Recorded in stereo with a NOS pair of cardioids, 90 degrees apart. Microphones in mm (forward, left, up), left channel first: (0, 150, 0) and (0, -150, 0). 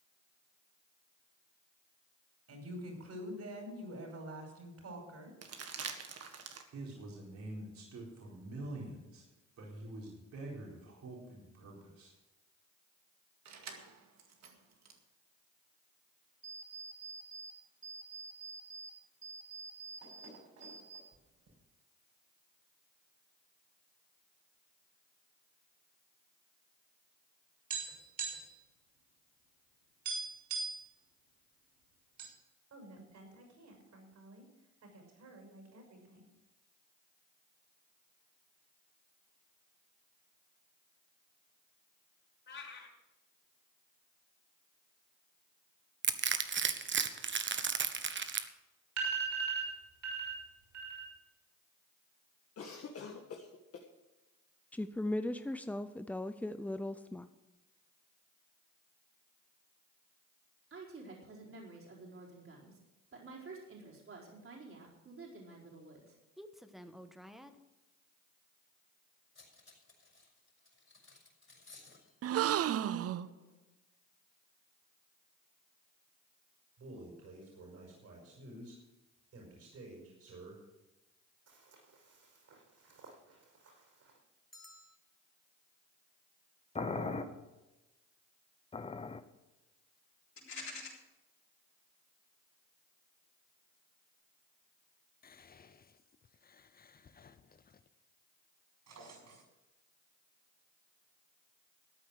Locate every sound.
2.5 s a woman speaking: 55° right, 5.5 m
5.4 s crumpling: 55° right, 1.8 m
6.7 s a man speaking: 65° right, 4.5 m
13.4 s keys jangling: 65° right, 2 m
16.4 s an alarm clock: 65° right, 6.5 m
21.1 s chewing: 65° right, 4.5 m
27.7 s tapping: 65° right, 6 m
32.7 s a woman speaking: 65° right, 6 m
42.5 s a cat meowing: 40° left, 6 m
46.0 s crushing: 40° right, 1.1 m
49.0 s an alarm: 65° right, 6 m
52.6 s a cough: 50° left, 1.7 m
54.7 s a woman speaking: 5° left, 0.5 m
60.7 s a woman speaking: 45° right, 4.5 m
66.4 s a woman speaking: straight ahead, 1.3 m
69.3 s cutlery clinking: 40° left, 6 m
72.2 s a gasp: 50° right, 0.6 m
76.8 s a man speaking: 55° right, 5 m
81.5 s footsteps: 60° right, 5.5 m
84.5 s a bell: straight ahead, 2 m
86.8 s boiling: 20° left, 1.3 m
88.7 s boiling: 20° left, 0.8 m
90.4 s a rattle: 45° left, 5 m
95.2 s whispering: 30° left, 0.8 m
98.9 s a drawer: 65° right, 6.5 m